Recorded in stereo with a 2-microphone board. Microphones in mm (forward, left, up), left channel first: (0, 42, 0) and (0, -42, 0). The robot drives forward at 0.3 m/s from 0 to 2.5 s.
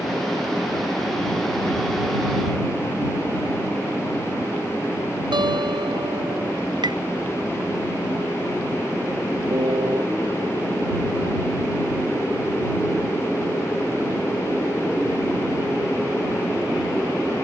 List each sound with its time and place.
5.3 s a guitar: 80° right
6.8 s tapping: 70° right (ahead or behind)
9.5 s a piano: 75° right (ahead or behind)